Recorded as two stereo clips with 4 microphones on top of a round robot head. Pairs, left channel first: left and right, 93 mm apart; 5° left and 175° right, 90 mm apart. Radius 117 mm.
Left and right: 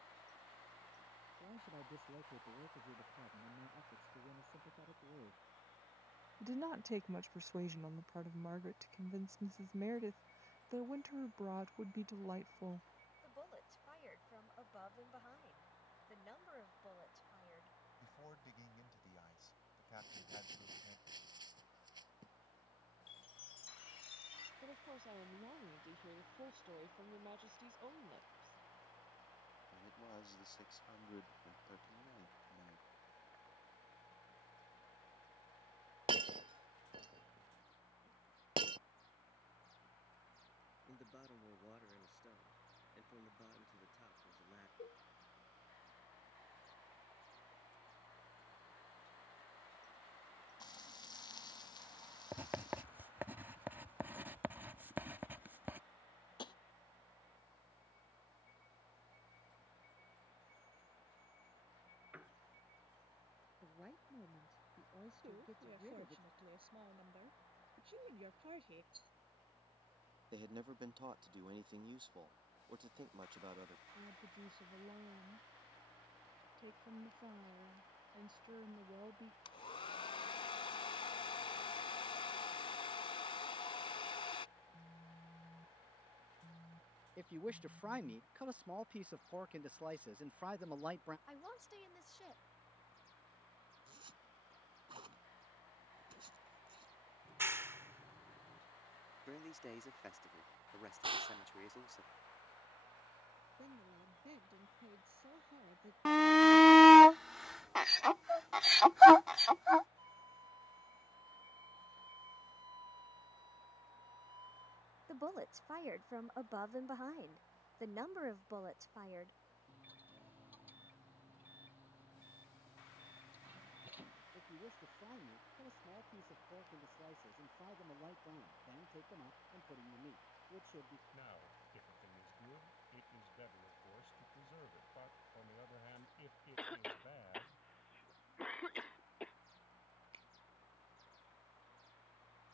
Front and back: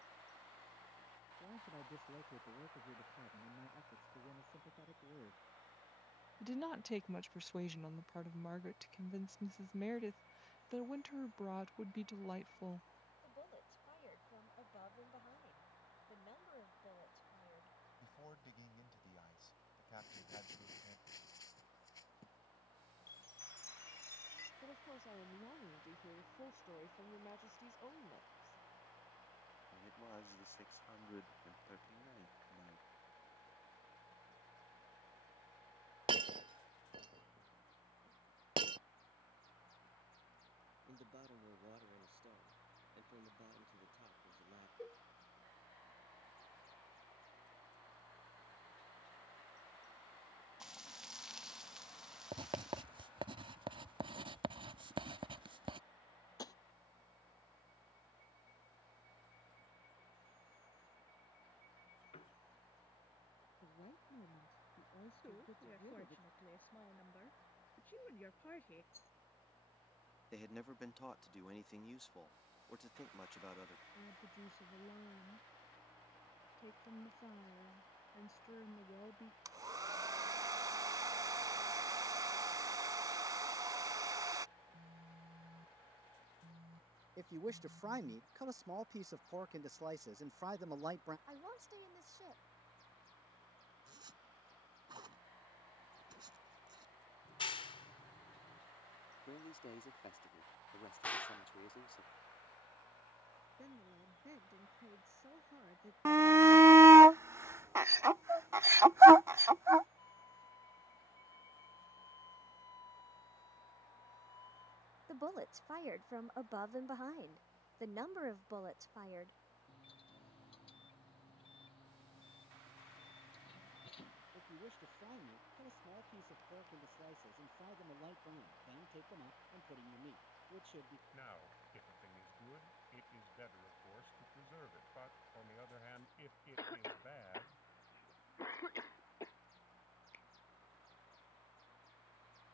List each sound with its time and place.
1.4 s a man speaking: 80° right
6.4 s a woman speaking: 90° right
13.2 s a woman speaking: straight ahead
18.0 s a man speaking: 40° left
20.0 s crumpling: 50° right
23.1 s a chime: 65° left
24.6 s a woman speaking: 60° right
29.7 s a man speaking: 65° left
36.1 s breaking glass: 135° right
40.9 s a man speaking: straight behind
44.8 s a cowbell: 90° left
50.6 s frying: 105° left
52.3 s writing: 160° right
56.4 s tapping: 50° left
62.1 s a piano: 15° right
63.6 s a woman speaking: 10° right
65.2 s a woman speaking: 70° right
68.9 s a rattle: 60° right
70.3 s a man speaking: 80° right
74.0 s a woman speaking: 55° right
79.5 s a hair dryer: 135° left
84.6 s a phone buzzing: 170° left
87.2 s a man speaking: 160° right
91.3 s a woman speaking: 175° left
93.9 s a zipper: 130° right
97.2 s a clap: 25° right
99.3 s a man speaking: 5° right
101.0 s a gunshot: 70° right
103.6 s a woman speaking: 110° right
106.0 s a shout: 175° right
110.0 s a flute: 50° right
115.1 s a woman speaking: 135° right
119.7 s a microwave: 20° right
124.3 s a man speaking: 160° right
131.1 s a man speaking: 75° left
136.6 s a cough: 15° left
140.1 s a finger snap: 70° right